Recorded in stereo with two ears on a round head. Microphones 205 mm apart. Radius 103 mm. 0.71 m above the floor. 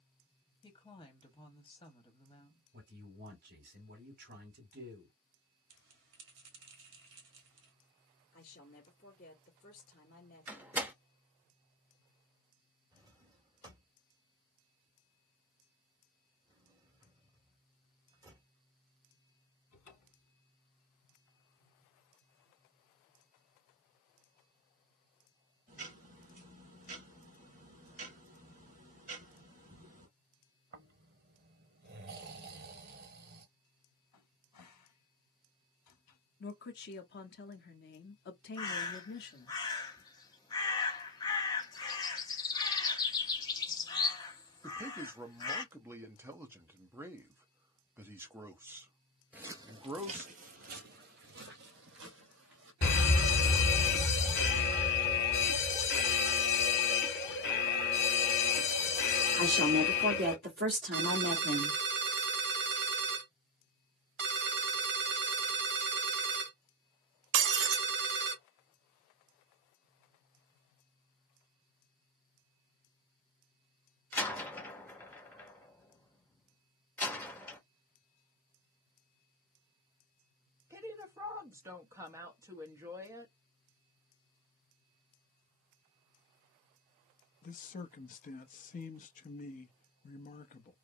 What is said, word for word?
He climbed upon the summit of the mountain. What do you want, Jason? What are you trying to do? I shall never forget the first time I met her. Nor could she, upon telling her name, obtain any admission. The pig is remarkably intelligent and brave, but he's gross. And gross... I shall never forget the first time I met him. Don't come out to enjoy it. This circumstance seems to me remarkable.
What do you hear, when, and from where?
0.6 s a woman speaking: 15° left (ahead or behind), 1.1 m
2.7 s a man speaking: 40° right (ahead or behind), 2.5 m
5.7 s a bell: 60° right (ahead or behind), 1.6 m
8.3 s a woman speaking: 35° left (ahead or behind), 2.0 m
10.5 s a door slam: 5° right (ahead or behind), 0.6 m
12.9 s a drawer: 20° right (ahead or behind), 1.1 m
19.7 s a cupboard door: 75° left (ahead or behind), 1.8 m
25.7 s ticking: 35° right (ahead or behind), 1.9 m
30.7 s snoring: 45° right (ahead or behind), 0.7 m
34.1 s a cupboard door: 85° left, 1.7 m
36.4 s a woman speaking: 45° left (ahead or behind), 0.9 m
38.6 s a bird: 15° left (ahead or behind), 0.6 m
44.6 s a man speaking: 10° right (ahead or behind), 0.7 m
49.3 s footsteps: 5° right (ahead or behind), 0.7 m; by 52.7 s 55° right (ahead or behind), 2 m
52.8 s a fire alarm: 45° left (ahead or behind), 2.5 m
59.4 s a woman speaking: 45° right (ahead or behind), 1.4 m
60.9 s a ringtone: 50° right (ahead or behind), 1.9 m
67.3 s breaking glass: 60° right (ahead or behind), 0.6 m
74.1 s a door slam: 10° left (ahead or behind), 0.7 m
80.7 s a woman speaking: 15° right (ahead or behind), 0.8 m
87.4 s a man speaking: 35° left (ahead or behind), 0.6 m